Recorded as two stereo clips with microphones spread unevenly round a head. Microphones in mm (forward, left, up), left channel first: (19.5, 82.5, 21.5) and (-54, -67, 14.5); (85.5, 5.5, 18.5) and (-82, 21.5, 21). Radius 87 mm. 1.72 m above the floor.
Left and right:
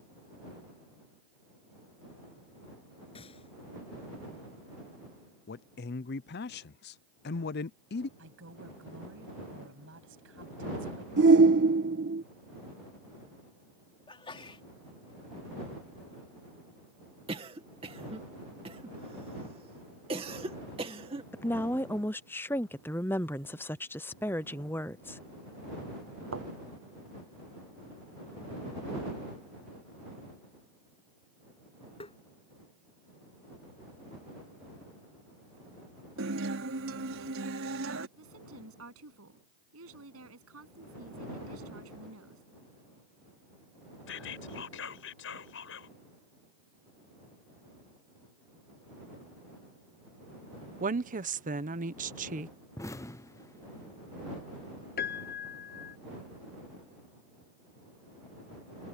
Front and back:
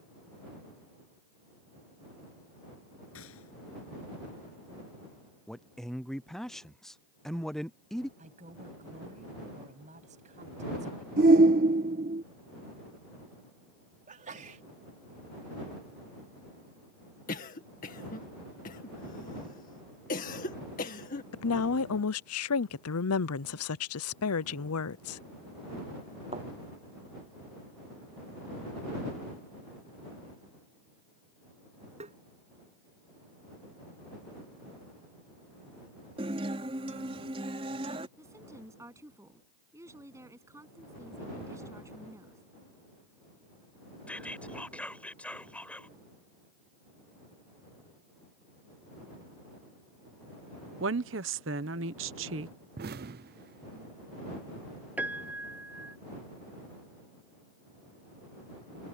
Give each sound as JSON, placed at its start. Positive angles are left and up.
{"t": 3.1, "sound": "a gunshot", "azimuth_deg": 0}
{"t": 5.5, "sound": "a man speaking", "azimuth_deg": 80}
{"t": 8.2, "sound": "a woman speaking", "azimuth_deg": -130}
{"t": 11.2, "sound": "a shout", "azimuth_deg": -140}
{"t": 14.1, "sound": "a sneeze", "azimuth_deg": 125}
{"t": 17.3, "sound": "a cough", "azimuth_deg": -55}
{"t": 21.3, "sound": "a woman speaking", "azimuth_deg": -15}
{"t": 26.3, "sound": "a thud", "azimuth_deg": -125}
{"t": 32.0, "sound": "tapping", "azimuth_deg": 120}
{"t": 36.2, "sound": "a guitar", "azimuth_deg": -125}
{"t": 38.2, "sound": "a woman speaking", "azimuth_deg": -110}
{"t": 44.1, "sound": "whispering", "azimuth_deg": 80}
{"t": 50.8, "sound": "a woman speaking", "azimuth_deg": -165}
{"t": 52.8, "sound": "an explosion", "azimuth_deg": 140}
{"t": 55.0, "sound": "a piano", "azimuth_deg": 95}